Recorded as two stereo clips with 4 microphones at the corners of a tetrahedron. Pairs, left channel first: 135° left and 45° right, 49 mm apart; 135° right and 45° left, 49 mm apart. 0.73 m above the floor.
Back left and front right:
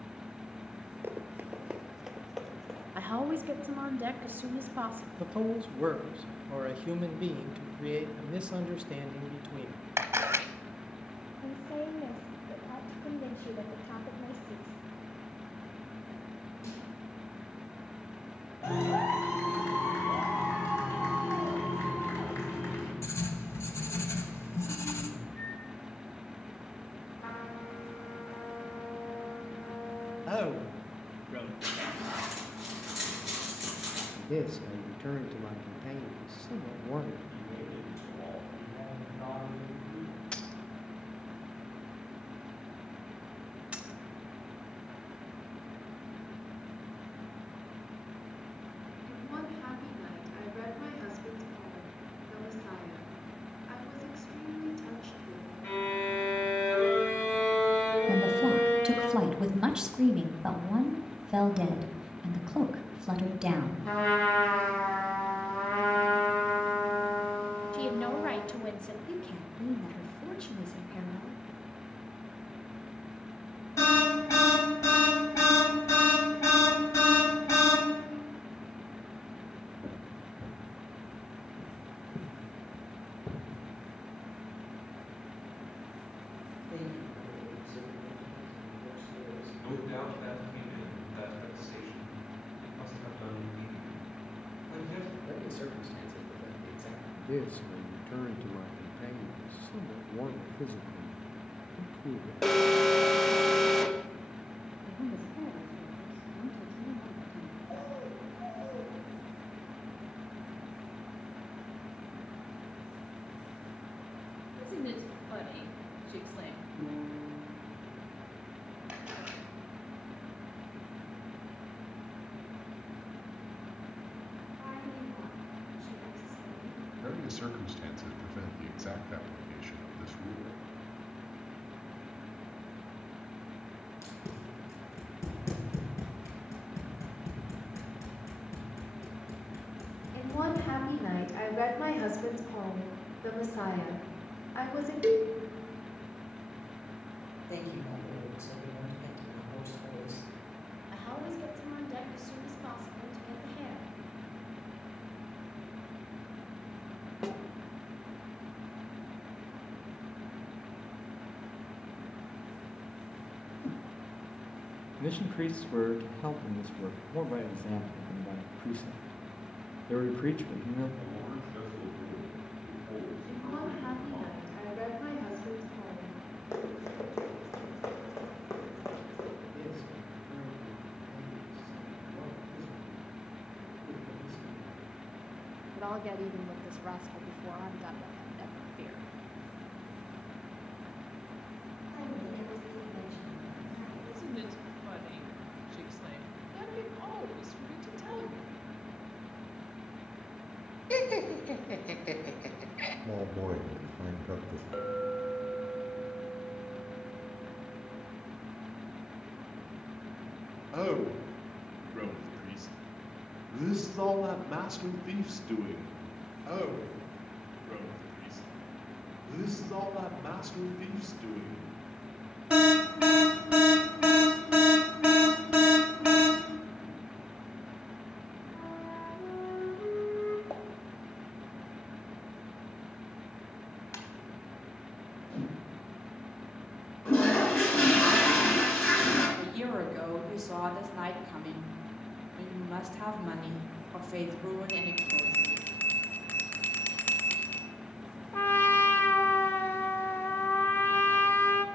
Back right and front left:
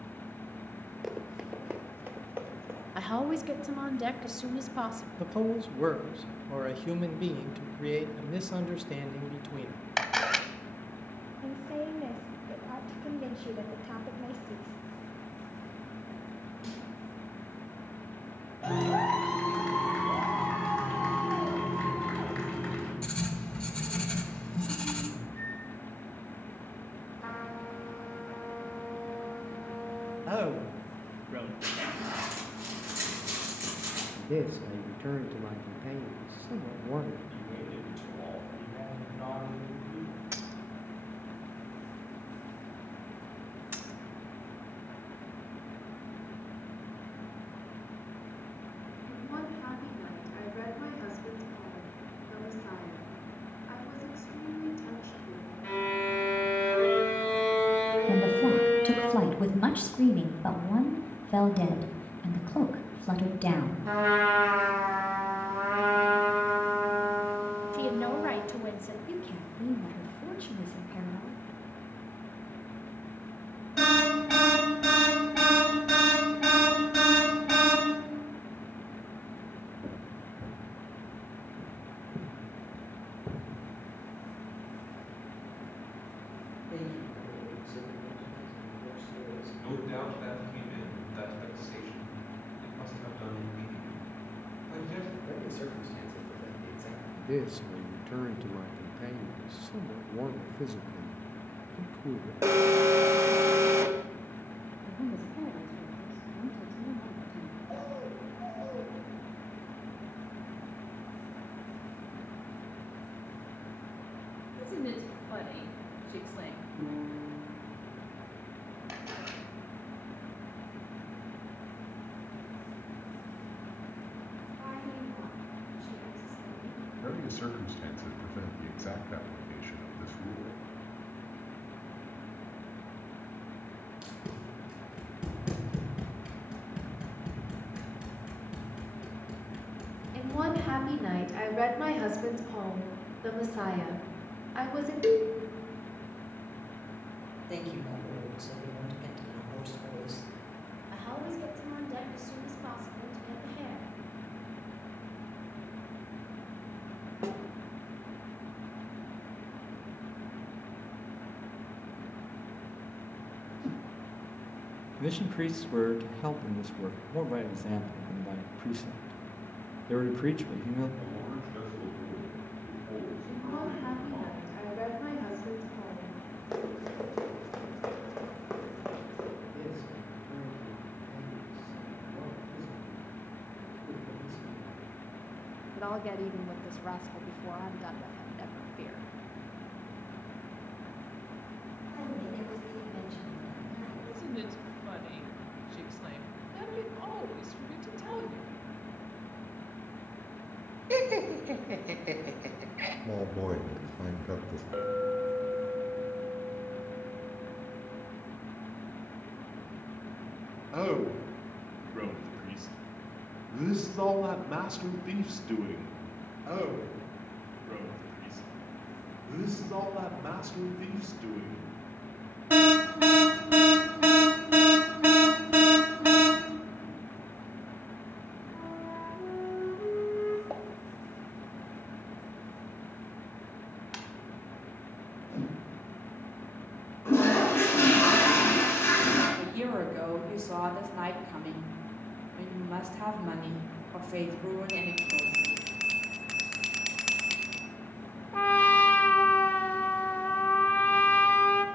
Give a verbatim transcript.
I always get them on deck as soon as possible. The Pole's words, or a human being, can create a misunderstanding between them. In saying this, it ought to convince you that the topic may cease. Oh, wrote the captain. This I returned to my companions, somewhat worried. One happy night, I read my husband's poem, The Messiah. I was extremely touched with it. Then the flock took flight with much screaming, but one fell dead, and the cloak fluttered down. She had no right to win, so you can't mean that her fortune is in peril. No doubt that came in with that vexation. It must have done indeed. But yet, many circumstances prevent the exact. This I returned to my companions, somewhat warmer physically and cooler. The room was always restless until ten o'clock. Isn't it funny? She exclaimed. Various circumstances prevent the exact application of this rule. In one happy night, I read my husband's poem, The Messiah. I was in... Thank you, my lord, so we won't get to my horse first. I always get them on deck as soon as possible to get the hair. Mission priests were to help in this work more by example than by precept. They were to preach for humility. A large vessel of oil. In one happy night, I read my husband's poem. Yes, I returned to my companions, somewhat warm physically, cool spirited. But I'll get even with this rascal before I'm done with him, never fear. Finally, there was the invention of a canal. Isn't it funny? She exclaimed. That I've always forget to tell you. Small boy had climbed up the... Oh, groaned the priest. This is all that master thief's doing. Oh, groaned the priest. This is all that master thief's doing. A year ago, you saw this night coming, when you must have money, or face ruin and exposure.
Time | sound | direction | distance
1.0 | running footsteps | 40° right | 0.9 m
3.0 | a woman speaking | 25° right | 0.7 m
5.2 | a man speaking | 5° right | 0.6 m
10.0 | a camera shutter | 50° right | 0.9 m
11.4 | a woman speaking | 110° left | 0.7 m
16.6 | a snare drum | 135° left | 4 m
18.6 | a clap | 155° left | 3.5 m
23.0 | writing | 155° left | 1.2 m
25.4 | a microwave | 170° right | 5 m
27.2 | a trumpet | 155° left | 4.5 m
30.3 | a man speaking | 60° left | 1.1 m
31.6 | a zipper | 40° left | 5.5 m
34.2 | a man speaking | 60° left | 0.7 m
37.3 | a man speaking | 140° left | 4.5 m
40.3 | a dropped coin | 60° left | 0.6 m
43.7 | a dropped coin | 15° left | 0.8 m
49.1 | a woman speaking | 150° right | 2.0 m
55.6 | a violin | 165° left | 5 m
58.1 | a woman speaking | 115° right | 1.2 m
63.9 | a trumpet | 60° left | 3 m
67.7 | a woman speaking | 160° right | 0.9 m
69.1 | a woman speaking | 170° right | 0.6 m
73.8 | an alarm | 140° left | 4.5 m
79.8 | footsteps | 20° left | 1.2 m
86.7 | a woman speaking | 175° left | 2.5 m
89.6 | a man speaking | 160° left | 5 m
95.3 | a man speaking | 175° right | 3 m
97.1 | a man speaking | 110° left | 0.6 m
102.4 | an alarm | 50° left | 0.5 m
104.8 | a woman speaking | 175° left | 1.0 m
107.7 | a bird | 135° left | 3 m
114.6 | a woman speaking | 175° right | 1.0 m
116.8 | a piano | 10° left | 5.5 m
118.9 | a camera shutter | 25° left | 2.5 m
124.5 | a woman speaking | 45° left | 6 m
127.0 | a man speaking | 130° right | 1.1 m
134.0 | tape being pulled | 115° left | 3 m
140.1 | a woman speaking | 115° left | 2 m
145.0 | a cowbell | 15° left | 1.5 m
147.5 | a woman speaking | 130° left | 3 m
150.9 | a woman speaking | 45° left | 3 m
157.2 | a snare drum | 40° left | 0.9 m
163.6 | a whoosh | 115° left | 0.9 m
165.0 | a man speaking | 155° left | 0.7 m
171.0 | a man speaking | 15° left | 3.5 m
173.3 | a woman speaking | 165° right | 1.8 m
176.5 | running footsteps | 135° left | 2 m
179.4 | a man speaking | 45° left | 5 m
185.8 | a woman speaking | 95° right | 0.6 m
191.9 | a woman speaking | 150° left | 5.5 m
194.1 | a woman speaking | 15° left | 0.8 m
200.9 | laughter | 75° left | 0.8 m
203.1 | a man speaking | 35° right | 0.8 m
204.7 | a clink | 50° left | 1.8 m
210.7 | a man speaking | 20° left | 1.0 m
216.4 | a man speaking | 45° left | 1.6 m
222.5 | an alarm | 20° left | 1.8 m
228.5 | a flute | straight behind | 2.5 m
230.5 | a pop | 105° left | 0.9 m
233.9 | a ringtone | 135° left | 1.6 m
235.3 | a whoosh | 165° right | 1.8 m
237.1 | a toilet flushing | 175° right | 3 m
239.4 | a woman speaking | 35° left | 1.8 m
244.7 | a bell | 120° left | 0.5 m
248.3 | a trumpet | 170° left | 0.7 m